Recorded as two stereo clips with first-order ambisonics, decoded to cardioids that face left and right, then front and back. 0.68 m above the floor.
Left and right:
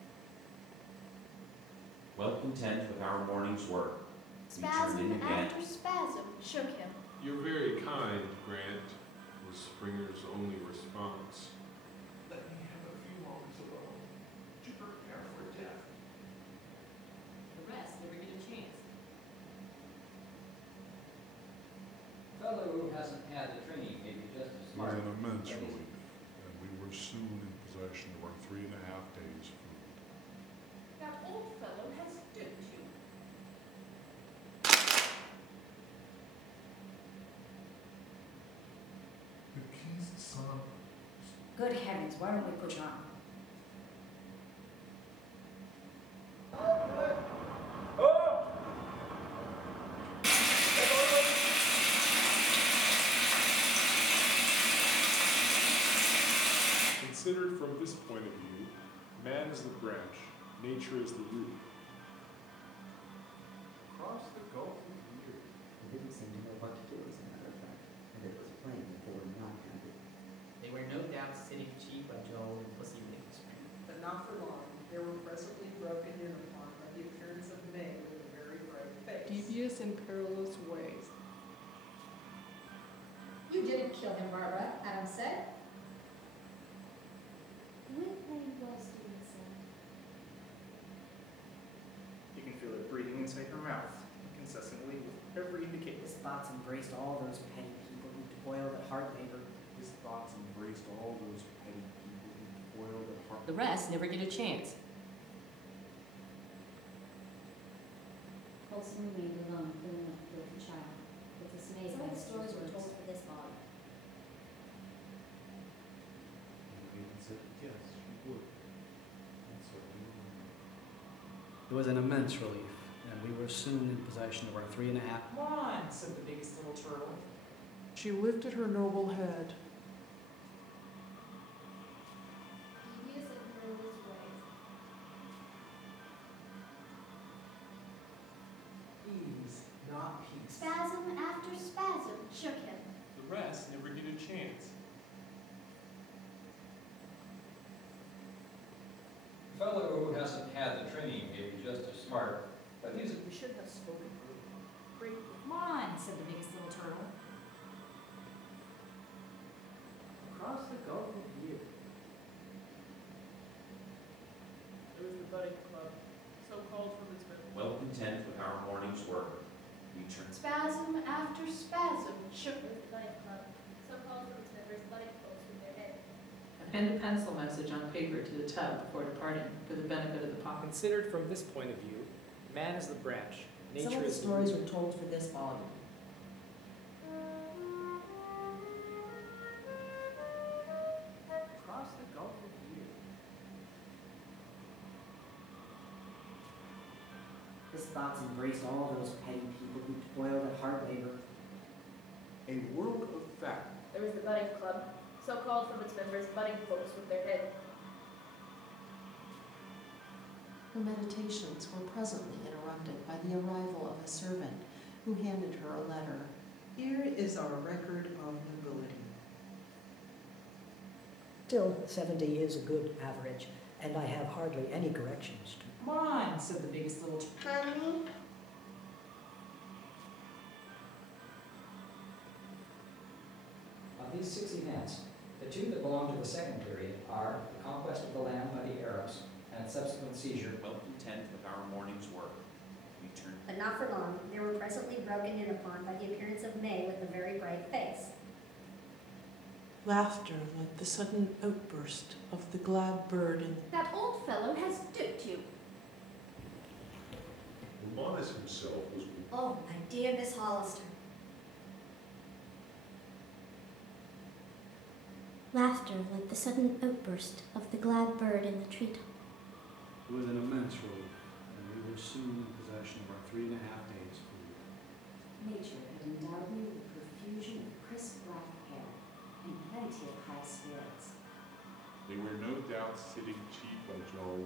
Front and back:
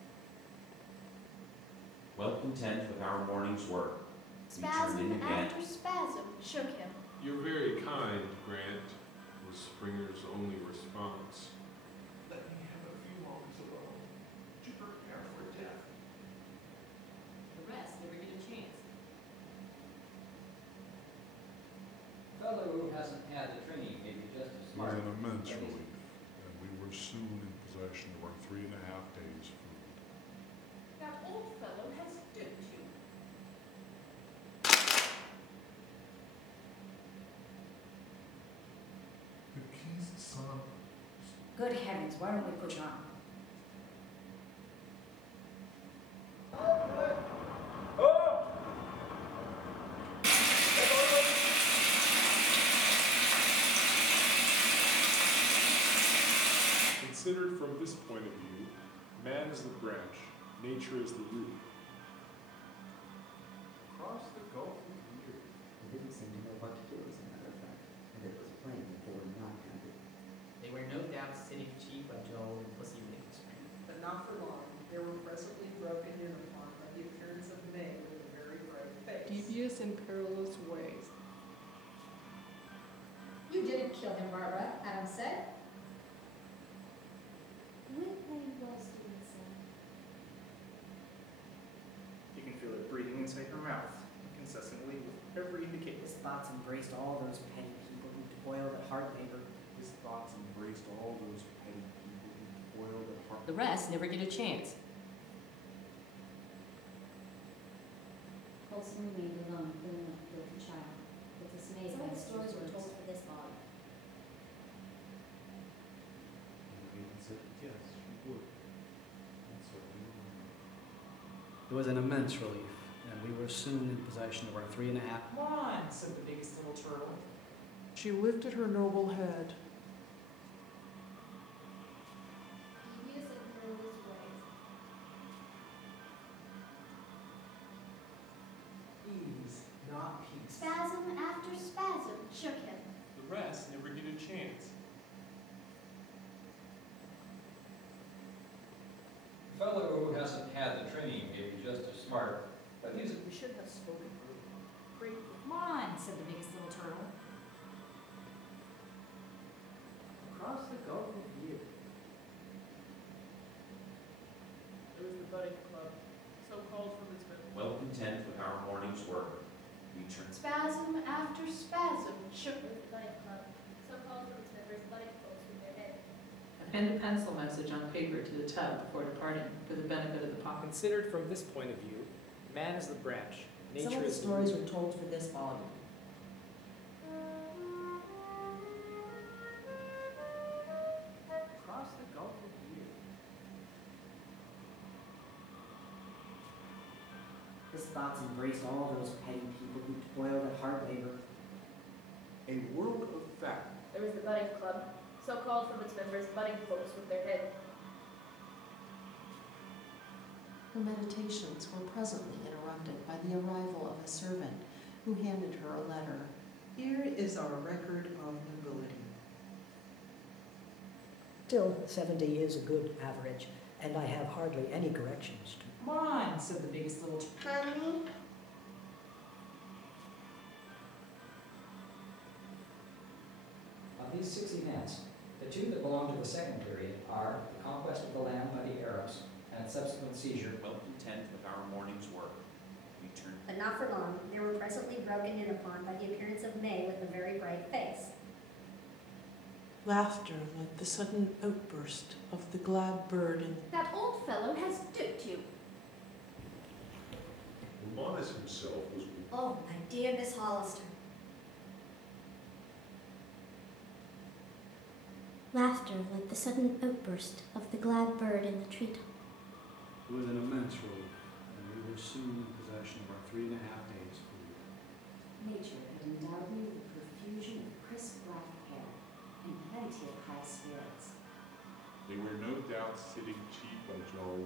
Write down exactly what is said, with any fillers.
Well content with our morning's work, spasm after spasm shook him. You're very kind, Grant, was Springer's only response. Let me have a few moments alone to prepare for death. The rest never get a chance. Fellow who hasn't had the training may be just as smart. It was an immense relief, and we were soon in possession of our three and a half days' food. That old fellow has duped you. The keys son. Good heavens, why don't we push on? Considered from this point of view, man is the branch, nature is the root. Across the gulf is weird. They didn't seem to know what to do, as a matter of fact, and it was plain that they were not happy. They were no doubt sitting cheap on Joel and Pussy Williams. But not for long. They were impressively broken in upon by the appearance of May with a very bright face. Devious and perilous ways. You didn't kill him, Barbara, Adam said. Whitney was doing so. You can feel it breathing inside her mouth, incessantly, with every indicator. His thoughts embraced all those petty people who toiled at hard labor. His thoughts embraced all those petty people who toiled at hard labor. The rest never get a chance. Colson remained alone, filling up the guilty child, but dismayed by the stories were told for this body. Said, yes, she would. And so we were. It was an immense relief, and we were soon in possession of our three and a half. Come on, said the biggest little turtle. She lifted her noble head. Devious and perilous ways. Ease, not peace. Spasm after spasm shook him. The rest never get a chance. A fellow who hasn't had the training may be just as smart, but he's a... We should have spoken earlier. Come on, said the biggest little turtle. Across the Gulf of Year. It was the Budding Club, so called from its name. Well content with our morning's work, we turned. Spasm after spasm shook. It was the Budding Club, so called from its members, budding folks with their head. Append a pencil message on paper to the tub before departing for the benefit of the pocket. Considered from this point of view, man is the branch. Nature Some of the is stories the were told for this volume. Across the Gulf of Year. His thoughts embraced all those petty people who toiled at hard labor. A world of fact. There was the Budding Club, so called from its members, budding folks with their head. Her meditations were presently interrupted by the arrival of a servant who handed her a letter. Here is our record of nobility. Still, seventy is a good average, and I have hardly any corrections to. Come on, said the biggest little. Honey? Of these six events, the two that belong to the second period are the conquest of the land by the Arabs and subsequent seizure. Well content with our morning's work, we turned. But not for long. They were presently broken in upon by the appearance of May with a very bright face. Laughter like the sudden outburst of the glad bird in... That old fellow has duped you. Romanus himself was... Oh, my dear Miss Hollister. Laughter like the sudden outburst of the glad bird in the treetop. It was an immense relief, and we were soon in possession of our three and a half days' food. Nature had endowed me with a profusion of crisp black hair and plenty of high spirits. They were no doubt sitting cheap by Joel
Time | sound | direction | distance
2.2 | a man speaking | 90° right | 1.3 m
4.5 | a woman speaking | 80° left | 1.1 m
7.2 | a man speaking | 125° right | 1.3 m
12.3 | a man speaking | 175° right | 3 m
17.6 | a man speaking | 80° left | 1.9 m
22.3 | a man speaking | straight behind | 1.6 m
24.7 | a man speaking | 40° right | 0.6 m
31.0 | a woman speaking | 70° right | 1.0 m
34.6 | crumpling | 55° right | 0.5 m
39.5 | a man speaking | 80° left | 1.7 m
41.6 | a woman speaking | 80° left | 1.5 m
46.5 | a shout | 40° right | 0.7 m
50.2 | frying | 160° right | 1.7 m
57.0 | a man speaking | 115° left | 0.8 m
63.8 | a man speaking | 90° right | 1.3 m
65.8 | a man speaking | 105° right | 3 m
70.6 | a man speaking | 100° right | 2 m
73.9 | a woman speaking | 175° left | 2 m
79.3 | a woman speaking | 150° left | 0.7 m
83.5 | a woman speaking | 85° right | 3 m
87.9 | a woman speaking | 130° right | 0.8 m
92.4 | a man speaking | 135° left | 1.3 m
96.0 | a man speaking | 175° right | 1.6 m
99.8 | a man speaking | straight behind | 0.8 m
103.5 | a man speaking | 40° right | 0.8 m
108.7 | a woman speaking | 120° right | 0.9 m
111.9 | a woman speaking | 140° left | 1.5 m
116.7 | a man speaking | 105° right | 2.5 m
121.7 | a man speaking | 65° left | 0.7 m
125.3 | a woman speaking | 150° right | 2.5 m
128.0 | a woman speaking | straight ahead | 0.5 m
132.8 | a woman speaking | 165° left | 2 m
139.0 | a woman speaking | 100° right | 1.8 m
140.5 | a woman speaking | 120° right | 3.5 m
143.2 | a man speaking | 80° left | 1.2 m
149.5 | a man speaking | 160° left | 2.5 m
153.2 | a man speaking | 35° right | 0.6 m
155.4 | a woman speaking | 55° left | 1.1 m
160.2 | a man speaking | 105° right | 1.2 m
164.9 | a woman speaking | 115° right | 1.1 m
167.5 | a man speaking | 110° right | 3.5 m
170.3 | a woman speaking | 135° right | 2.5 m
172.6 | a woman speaking | 115° right | 2.5 m
176.6 | a woman speaking | 165° right | 2 m
180.6 | a man speaking | 60° right | 0.6 m
183.8 | a woman speaking | 75° left | 1.3 m
187.0 | a flute | 85° left | 1.0 m
191.5 | a man speaking | 145° right | 0.9 m
197.7 | a man speaking | 125° right | 1.4 m
202.5 | a man speaking | 155° left | 0.9 m
203.9 | a woman speaking | 145° left | 1.4 m
210.7 | a woman speaking | 5° left | 0.8 m
216.8 | a woman speaking | 105° left | 1.3 m
221.5 | a man speaking | 20° left | 0.6 m
225.8 | a woman speaking | 120° right | 1.7 m
227.4 | a child speaking | 80° left | 0.7 m
234.0 | a man speaking | 170° right | 2.5 m
240.6 | a man speaking | 165° right | 1.2 m
243.5 | a woman speaking | 150° right | 1.6 m
249.8 | a woman speaking | 80° right | 0.8 m
253.7 | a woman speaking | 110° right | 0.7 m
256.4 | footsteps | 115° right | 0.7 m
257.8 | a man speaking | 110° right | 3 m
259.3 | a woman speaking | 160° right | 3 m
265.5 | a woman speaking | 120° right | 0.6 m
270.1 | a man speaking | 110° right | 0.9 m
275.4 | a woman speaking | 165° left | 1.2 m
282.1 | a man speaking | 130° right | 0.9 m